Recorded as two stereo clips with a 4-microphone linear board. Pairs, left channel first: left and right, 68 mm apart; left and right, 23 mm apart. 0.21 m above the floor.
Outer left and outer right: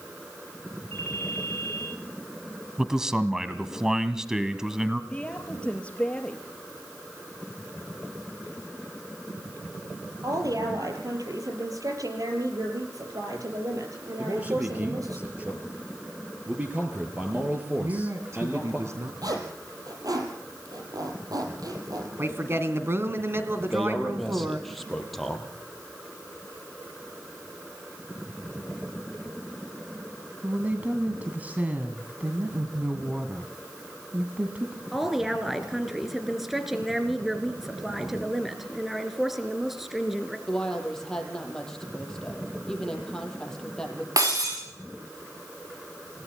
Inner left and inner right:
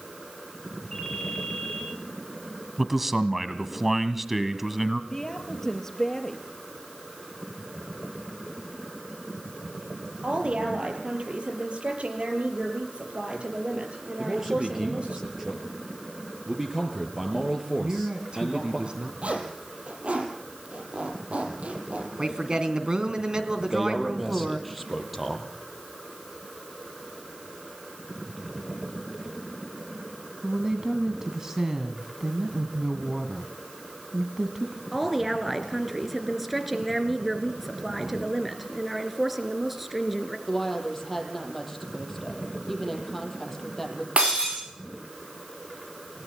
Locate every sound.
0.9 s a ringtone: 35° left (ahead or behind), 8 m
2.8 s a man speaking: 10° right (ahead or behind), 1.5 m
5.1 s a woman speaking: 20° left (ahead or behind), 4 m
10.2 s a woman speaking: 65° right (ahead or behind), 6.5 m
14.2 s a man speaking: 25° right (ahead or behind), 4 m
17.8 s a man speaking: 50° right (ahead or behind), 2.5 m
19.2 s a zipper: 75° right (ahead or behind), 5.5 m
22.2 s a man speaking: 40° right (ahead or behind), 2.5 m
23.6 s a man speaking: centre (ahead or behind), 5.5 m
30.4 s a woman speaking: 25° right (ahead or behind), 2 m
34.9 s a woman speaking: 5° right (ahead or behind), 3 m
40.5 s a woman speaking: 10° left (ahead or behind), 7 m
44.2 s breaking glass: 65° right (ahead or behind), 9 m